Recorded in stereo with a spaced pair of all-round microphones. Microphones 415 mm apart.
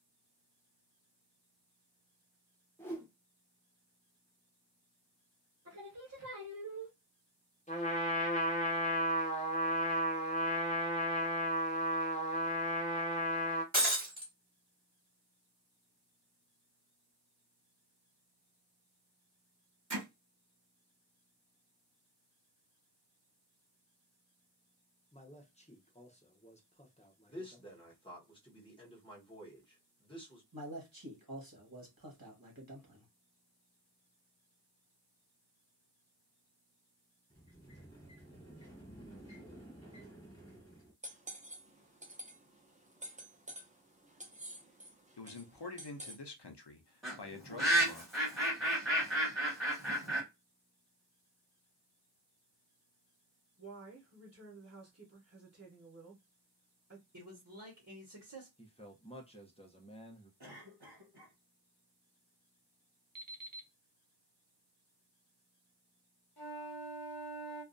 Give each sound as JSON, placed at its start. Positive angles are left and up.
{"t": 2.8, "sound": "a whoosh", "side_deg": 5, "distance_m": 0.7}
{"t": 5.7, "sound": "singing", "side_deg": -35, "distance_m": 1.0}
{"t": 7.7, "sound": "a trumpet", "side_deg": 15, "distance_m": 0.7}
{"t": 13.7, "sound": "breaking glass", "side_deg": -20, "distance_m": 0.9}
{"t": 19.9, "sound": "hammering", "side_deg": -75, "distance_m": 0.8}
{"t": 25.1, "sound": "a man speaking", "side_deg": 15, "distance_m": 0.7}
{"t": 27.3, "sound": "a man speaking", "side_deg": 10, "distance_m": 1.1}
{"t": 30.5, "sound": "a man speaking", "side_deg": -55, "distance_m": 1.1}
{"t": 37.3, "sound": "a sliding door", "side_deg": 15, "distance_m": 1.5}
{"t": 41.0, "sound": "cutlery clinking", "side_deg": -20, "distance_m": 0.5}
{"t": 45.2, "sound": "a man speaking", "side_deg": 70, "distance_m": 0.6}
{"t": 47.0, "sound": "a bird", "side_deg": 0, "distance_m": 1.2}
{"t": 53.6, "sound": "a woman speaking", "side_deg": -35, "distance_m": 0.9}
{"t": 57.1, "sound": "a man speaking", "side_deg": -45, "distance_m": 1.1}
{"t": 58.6, "sound": "a man speaking", "side_deg": 15, "distance_m": 0.6}
{"t": 60.4, "sound": "a cough", "side_deg": -65, "distance_m": 1.1}
{"t": 63.1, "sound": "an alarm clock", "side_deg": -25, "distance_m": 0.5}
{"t": 66.4, "sound": "a flute", "side_deg": 65, "distance_m": 0.7}